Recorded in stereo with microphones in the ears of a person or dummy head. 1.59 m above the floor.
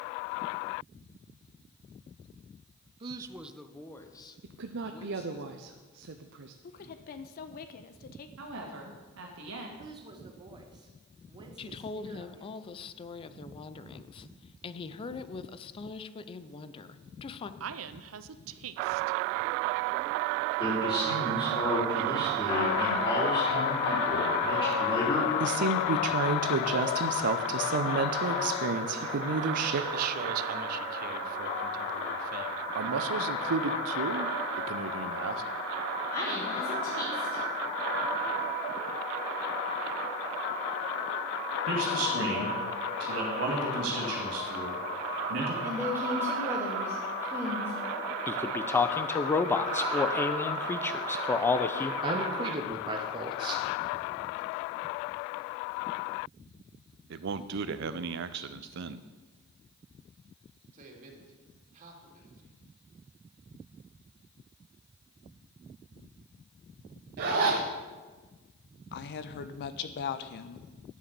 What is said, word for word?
Whose was the voice? It could not be otherwise, said the priest. Who could have been so wicked as to take... However, at the end... Whose was the voice? Whence she told him all the story of their wanderings, and he heard it with astonishment and wonder. To find Ian has a taste. Their descendants are to this day an all-time people, much brighter. He seemed to be trying to adjust himself to some mental experience he could neither ship. This shows how much he cared for a contemporary film. Are muscles included too? The Canadian asked. Ian has a taste. Here's the screen to let one of the constituents through. Mental. And there came two brothers, twins. He could be talking to robots or alien creatures for all the human. I'm acquainted with my faults. It won't do to have any accidents then. Say a minute, half a minute. I had heard much about him.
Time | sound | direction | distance
3.0 | a woman speaking | 30° right (ahead or behind) | 0.7 m
4.4 | a woman speaking | 65° right (ahead or behind) | 0.7 m
6.6 | a woman speaking | 50° left (ahead or behind) | 0.8 m
8.4 | a woman speaking | 75° right (ahead or behind) | 2 m
9.8 | a woman speaking | 30° right (ahead or behind) | 1.0 m
11.6 | a woman speaking | 30° left (ahead or behind) | 0.6 m
17.6 | a woman speaking | 85° right | 0.6 m
20.6 | a man speaking | 25° left (ahead or behind) | 3.5 m
25.4 | a woman speaking | 55° right (ahead or behind) | 0.6 m
29.9 | a man speaking | 50° right (ahead or behind) | 0.9 m
32.8 | a man speaking | 80° right | 0.7 m
36.1 | a woman speaking | 45° left (ahead or behind) | 3 m
41.7 | a man speaking | 80° right | 2.5 m
45.6 | a woman speaking | 15° right (ahead or behind) | 2 m
48.3 | a man speaking | 15° left (ahead or behind) | 0.5 m
52.0 | a man speaking | 25° right (ahead or behind) | 0.7 m
57.1 | a man speaking | 65° right (ahead or behind) | 0.6 m
60.7 | a man speaking | 40° right (ahead or behind) | 3 m
67.2 | a zipper | 45° right (ahead or behind) | 1.9 m
68.9 | a woman speaking | 60° left (ahead or behind) | 0.8 m